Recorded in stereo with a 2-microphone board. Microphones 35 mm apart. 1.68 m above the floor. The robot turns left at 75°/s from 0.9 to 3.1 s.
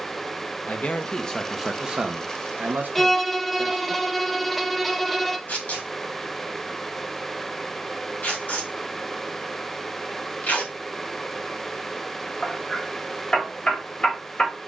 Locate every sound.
0.7 s a man speaking: 45° left, 1.0 m; by 4.0 s 120° right, 1.0 m
3.0 s a violin: 5° left (ahead or behind), 0.6 m; by 5.4 s centre (ahead or behind), 0.6 m
5.5 s tearing paper: 50° left (ahead or behind), 1.9 m
12.4 s hammering: 25° left (ahead or behind), 1.7 m